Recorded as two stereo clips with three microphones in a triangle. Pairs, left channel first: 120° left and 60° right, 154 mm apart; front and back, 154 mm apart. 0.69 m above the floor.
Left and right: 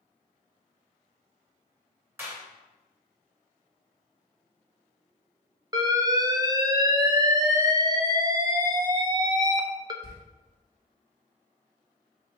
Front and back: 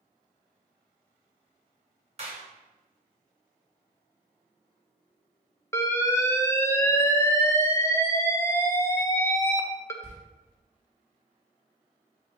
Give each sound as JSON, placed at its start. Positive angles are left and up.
{"t": 2.2, "sound": "a clap", "azimuth_deg": -135, "distance_m": 1.8}
{"t": 5.7, "sound": "an alarm", "azimuth_deg": -45, "distance_m": 0.7}
{"t": 10.0, "sound": "a door slam", "azimuth_deg": -85, "distance_m": 2.5}